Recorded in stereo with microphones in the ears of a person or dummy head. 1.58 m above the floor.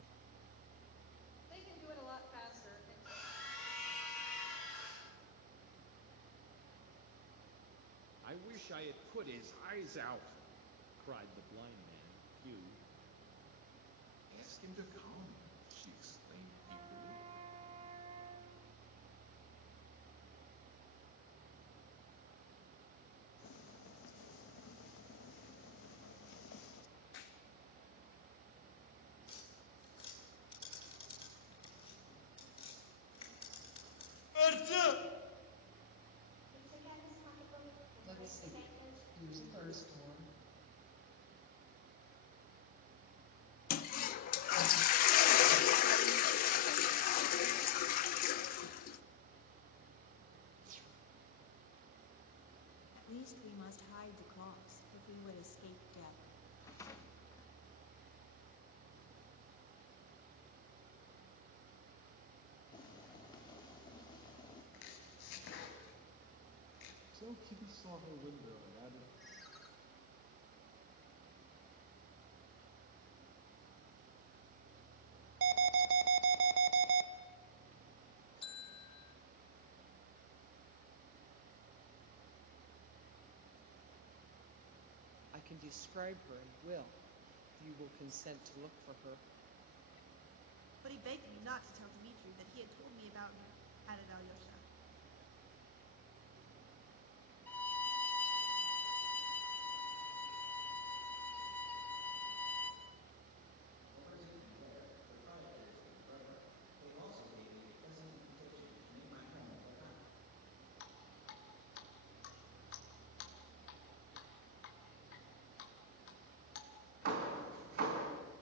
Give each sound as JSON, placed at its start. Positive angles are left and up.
{"t": 1.5, "sound": "a woman speaking", "side_deg": 0, "distance_m": 5.5}
{"t": 3.0, "sound": "a scream", "side_deg": -5, "distance_m": 9.5}
{"t": 8.2, "sound": "a man speaking", "side_deg": -60, "distance_m": 0.9}
{"t": 14.3, "sound": "a man speaking", "side_deg": -80, "distance_m": 2.5}
{"t": 16.6, "sound": "a flute", "side_deg": -40, "distance_m": 0.7}
{"t": 23.4, "sound": "boiling", "side_deg": 65, "distance_m": 1.6}
{"t": 26.9, "sound": "a crack", "side_deg": 65, "distance_m": 2.5}
{"t": 29.3, "sound": "tapping", "side_deg": 25, "distance_m": 2.5}
{"t": 34.4, "sound": "a scream", "side_deg": 80, "distance_m": 1.9}
{"t": 36.5, "sound": "a woman speaking", "side_deg": -35, "distance_m": 6.0}
{"t": 38.0, "sound": "a woman speaking", "side_deg": -20, "distance_m": 10.0}
{"t": 43.7, "sound": "a toilet flushing", "side_deg": 45, "distance_m": 0.7}
{"t": 50.6, "sound": "a gunshot", "side_deg": -45, "distance_m": 3.0}
{"t": 53.0, "sound": "a woman speaking", "side_deg": 70, "distance_m": 2.5}
{"t": 56.6, "sound": "a rattle", "side_deg": 15, "distance_m": 1.4}
{"t": 62.7, "sound": "boiling", "side_deg": 20, "distance_m": 2.0}
{"t": 64.7, "sound": "chopping", "side_deg": 65, "distance_m": 4.0}
{"t": 67.1, "sound": "a man speaking", "side_deg": -20, "distance_m": 2.0}
{"t": 69.2, "sound": "a ringtone", "side_deg": 0, "distance_m": 3.0}
{"t": 75.4, "sound": "an alarm", "side_deg": -75, "distance_m": 1.2}
{"t": 78.4, "sound": "a bell", "side_deg": 25, "distance_m": 0.6}
{"t": 85.3, "sound": "a woman speaking", "side_deg": -50, "distance_m": 0.9}
{"t": 90.8, "sound": "a woman speaking", "side_deg": -80, "distance_m": 1.2}
{"t": 97.5, "sound": "a violin", "side_deg": 5, "distance_m": 1.2}
{"t": 103.9, "sound": "a man speaking", "side_deg": -60, "distance_m": 8.0}
{"t": 110.8, "sound": "dripping", "side_deg": 70, "distance_m": 3.0}
{"t": 117.0, "sound": "hammering", "side_deg": -60, "distance_m": 4.0}